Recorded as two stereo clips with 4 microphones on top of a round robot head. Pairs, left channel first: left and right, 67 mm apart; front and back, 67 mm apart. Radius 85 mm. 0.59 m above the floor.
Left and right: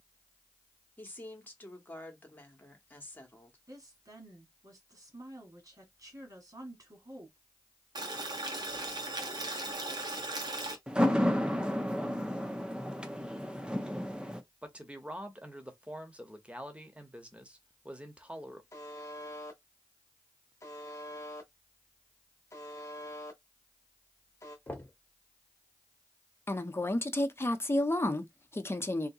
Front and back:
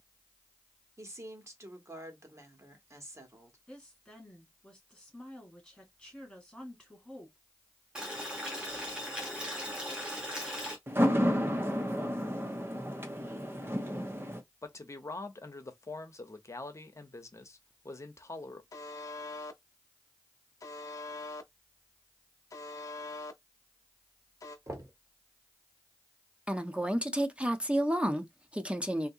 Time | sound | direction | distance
1.0 | a woman speaking | 145° left | 1.4 m
3.7 | a woman speaking | 80° right | 2 m
8.0 | boiling | 105° right | 1.2 m
10.9 | a door slam | 160° right | 0.8 m
14.6 | a man speaking | 25° right | 0.8 m
18.7 | a buzzer | 35° left | 0.6 m
24.7 | knocking | 150° left | 1.5 m
26.5 | a woman speaking | 115° left | 0.8 m